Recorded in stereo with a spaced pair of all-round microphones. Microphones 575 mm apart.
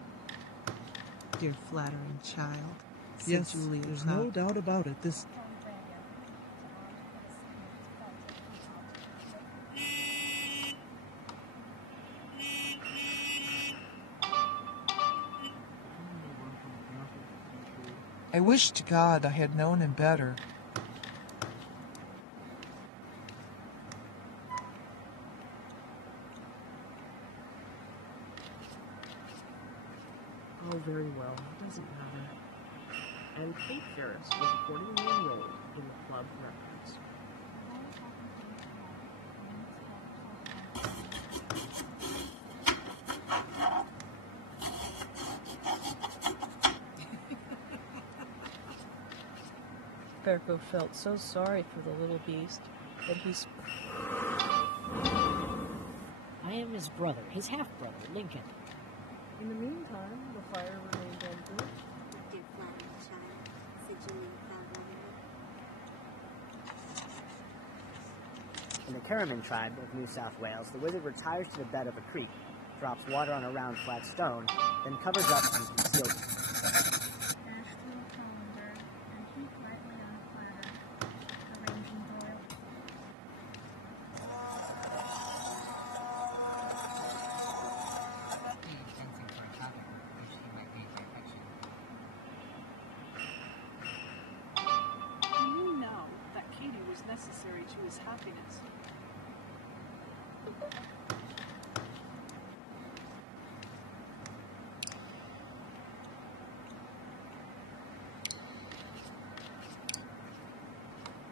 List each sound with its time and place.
1.4 s a woman speaking: 30° left (ahead or behind)
3.3 s a woman speaking: 15° left (ahead or behind)
5.3 s a woman speaking: 65° right (ahead or behind)
9.7 s a car horn: 40° left (ahead or behind)
15.8 s a man speaking: centre (ahead or behind)
18.3 s a woman speaking: 55° left (ahead or behind)
24.5 s a flute: 35° right (ahead or behind)
30.6 s a woman speaking: 25° left (ahead or behind)
37.5 s a woman speaking: 40° left (ahead or behind)
40.8 s chopping: 35° left (ahead or behind)
47.0 s a giggle: 30° left (ahead or behind)
50.2 s a woman speaking: 55° right (ahead or behind)
53.6 s breathing: 5° left (ahead or behind)
56.4 s a man speaking: 10° right (ahead or behind)
59.4 s a woman speaking: 5° left (ahead or behind)
62.3 s a woman speaking: 30° right (ahead or behind)
66.7 s tearing paper: 40° left (ahead or behind)
68.9 s a man speaking: 5° left (ahead or behind)
75.2 s writing: 15° left (ahead or behind)
77.4 s a woman speaking: 20° left (ahead or behind)
82.5 s a clap: 35° left (ahead or behind)
84.2 s a blender: 40° left (ahead or behind)
88.7 s a man speaking: 35° left (ahead or behind)
95.4 s a woman speaking: 35° right (ahead or behind)
100.5 s laughter: 80° left
104.8 s dripping: 10° right (ahead or behind)